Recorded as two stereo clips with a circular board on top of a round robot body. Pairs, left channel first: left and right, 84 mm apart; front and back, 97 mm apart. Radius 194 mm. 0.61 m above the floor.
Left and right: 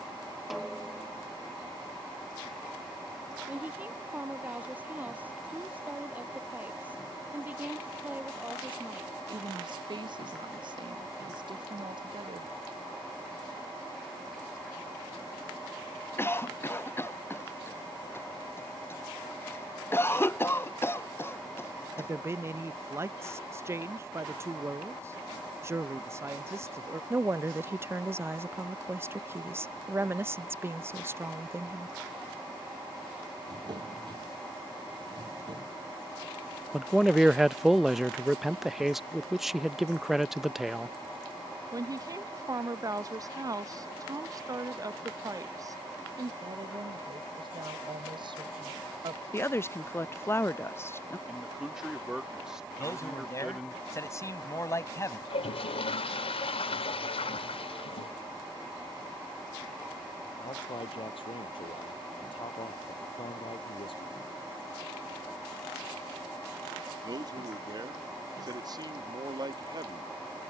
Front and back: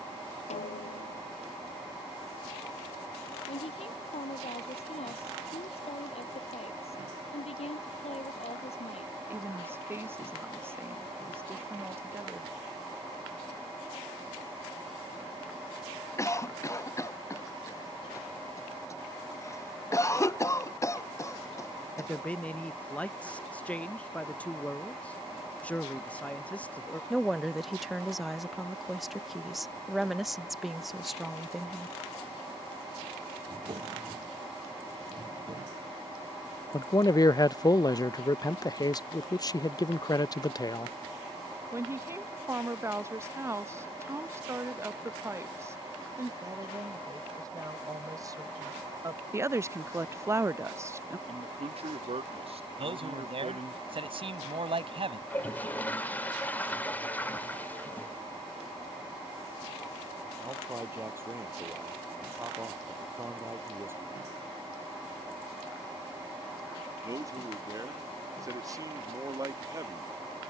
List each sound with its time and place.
0.5 s a snare drum: straight ahead
3.5 s a woman speaking: 20° right
9.3 s a woman speaking: 110° right
16.2 s a cough: 40° left
22.0 s a man speaking: 65° right
27.1 s a woman speaking: 90° right
33.5 s a drawer: 130° right
36.7 s a man speaking: 5° right
41.7 s a woman speaking: 120° right
46.4 s a woman speaking: 120° right
49.3 s a woman speaking: 135° left
51.3 s a man speaking: 175° right
52.8 s a man speaking: 150° left
55.3 s a toilet flushing: 75° left
60.4 s a man speaking: 115° left
67.0 s a man speaking: 125° right